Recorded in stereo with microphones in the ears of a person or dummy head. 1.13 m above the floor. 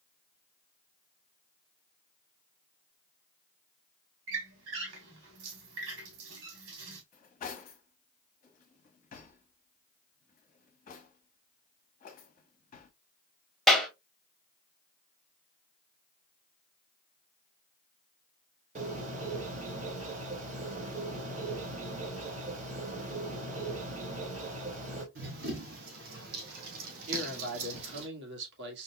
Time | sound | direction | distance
4.3 | a squeak | 70° right (ahead or behind) | 1.7 m
7.1 | cutlery clinking | 35° left (ahead or behind) | 1.0 m
13.7 | a clap | centre (ahead or behind) | 1.6 m
18.8 | a bird | 45° right (ahead or behind) | 2.5 m
25.1 | running footsteps | 65° right (ahead or behind) | 4.5 m
27.1 | a man speaking | 65° right (ahead or behind) | 1.8 m